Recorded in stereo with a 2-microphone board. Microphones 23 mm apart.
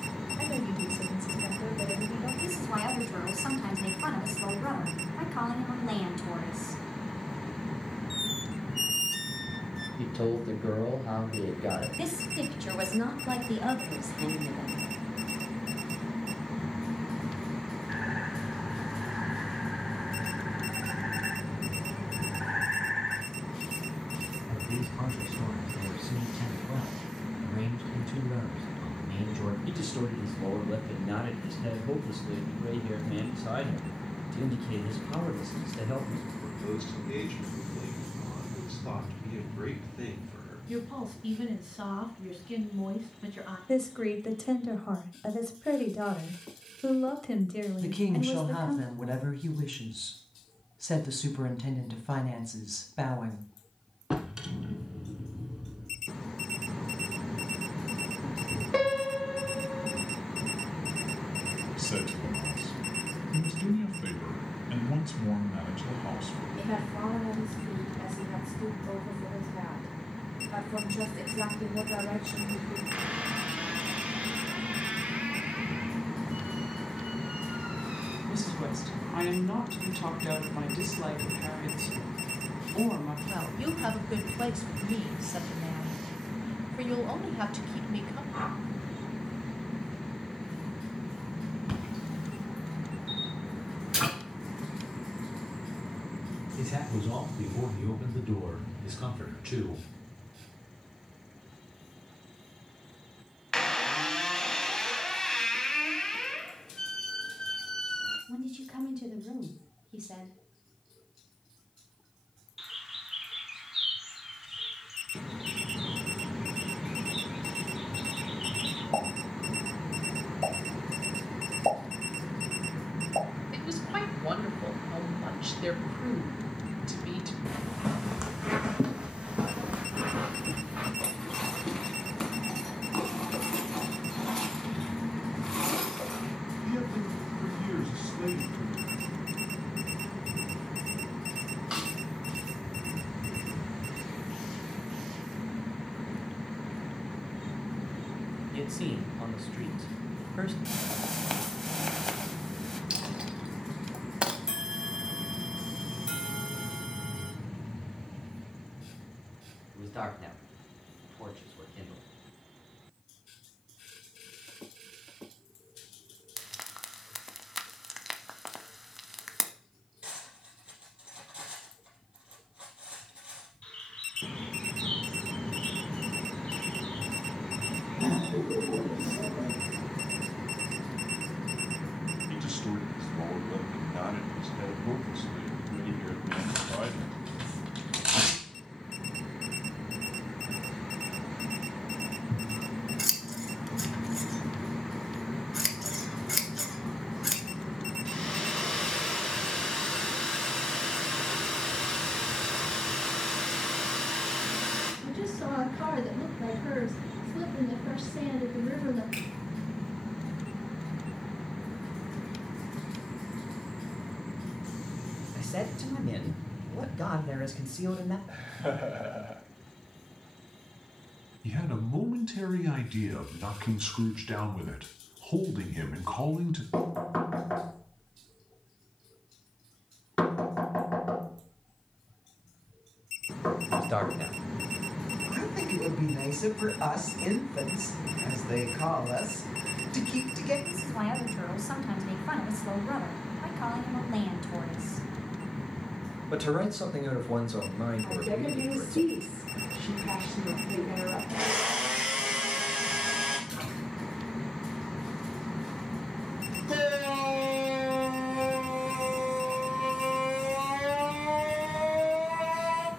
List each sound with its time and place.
0.4 s a woman speaking: 25° left (ahead or behind), 1.1 m
2.4 s a woman speaking: 10° left (ahead or behind), 2.0 m
8.1 s a squeak: 15° right (ahead or behind), 0.5 m
10.0 s a man speaking: 30° left (ahead or behind), 1.5 m
12.0 s a woman speaking: 20° right (ahead or behind), 1.4 m
17.9 s a bird: centre (ahead or behind), 3 m
24.5 s a man speaking: 35° right (ahead or behind), 1.7 m
29.6 s a man speaking: 5° right (ahead or behind), 1.2 m
36.3 s a man speaking: 40° left (ahead or behind), 3 m
40.7 s a woman speaking: 20° right (ahead or behind), 3 m
43.7 s a woman speaking: 15° left (ahead or behind), 0.9 m
47.8 s a woman speaking: centre (ahead or behind), 1.5 m
54.1 s a drawer: 25° right (ahead or behind), 1.2 m
58.7 s a piano: 5° right (ahead or behind), 1.1 m
61.8 s a man speaking: 10° left (ahead or behind), 1.5 m
66.6 s a woman speaking: 10° right (ahead or behind), 3.5 m
72.9 s a squeak: 75° right (ahead or behind), 1.5 m
78.3 s a woman speaking: 10° left (ahead or behind), 1.9 m
83.2 s a woman speaking: 35° right (ahead or behind), 1.0 m
88.3 s a whoosh: 10° left (ahead or behind), 3 m
91.7 s a splash: 20° right (ahead or behind), 3 m
93.1 s a camera shutter: 10° right (ahead or behind), 3.5 m
96.6 s a man speaking: 30° right (ahead or behind), 3.5 m
103.5 s a squeak: 20° left (ahead or behind), 0.9 m
108.3 s a woman speaking: 35° right (ahead or behind), 2 m
112.6 s a bird: 15° right (ahead or behind), 1.1 m
118.9 s a pop: 50° left (ahead or behind), 1.5 m
123.5 s a woman speaking: 30° right (ahead or behind), 1.2 m
127.5 s footsteps: 10° right (ahead or behind), 1.3 m; by 130.9 s 75° right (ahead or behind), 1.3 m
131.0 s dishes clattering: 15° left (ahead or behind), 1.7 m
136.6 s a man speaking: 45° right (ahead or behind), 1.8 m
141.7 s a snare drum: 30° right (ahead or behind), 1.0 m
148.5 s a man speaking: 30° right (ahead or behind), 1.1 m
150.7 s a whoosh: 10° left (ahead or behind), 1.0 m
152.9 s a dropped coin: 50° right (ahead or behind), 0.9 m
154.5 s a bell: 30° right (ahead or behind), 1.6 m
159.8 s a man speaking: 30° right (ahead or behind), 2.5 m
166.4 s frying: 5° right (ahead or behind), 0.5 m
170.0 s cutlery clinking: 45° right (ahead or behind), 4 m
173.6 s a bird: 50° left (ahead or behind), 3 m
178.0 s laughter: 10° right (ahead or behind), 4 m
182.3 s a man speaking: 30° right (ahead or behind), 1.2 m
186.3 s tearing paper: 40° right (ahead or behind), 1.9 m
192.3 s scissors: 5° right (ahead or behind), 0.9 m
198.1 s a hair dryer: 25° left (ahead or behind), 2.5 m
205.0 s a woman speaking: 30° right (ahead or behind), 3 m
209.1 s a finger snap: 20° right (ahead or behind), 3.5 m
215.3 s a man speaking: 15° left (ahead or behind), 1.0 m
218.3 s laughter: 45° right (ahead or behind), 1.2 m
221.4 s a man speaking: 40° right (ahead or behind), 1.5 m
226.7 s knocking: 45° left (ahead or behind), 2.5 m
233.7 s a man speaking: 10° left (ahead or behind), 1.0 m
235.3 s a woman speaking: 25° left (ahead or behind), 1.9 m
240.7 s a woman speaking: 10° left (ahead or behind), 1.6 m
246.3 s a man speaking: 25° right (ahead or behind), 1.5 m
248.0 s a woman speaking: 35° left (ahead or behind), 2.5 m
251.3 s a blender: 55° right (ahead or behind), 3 m
253.5 s a splash: 30° right (ahead or behind), 2.5 m
256.7 s a shout: 45° right (ahead or behind), 1.9 m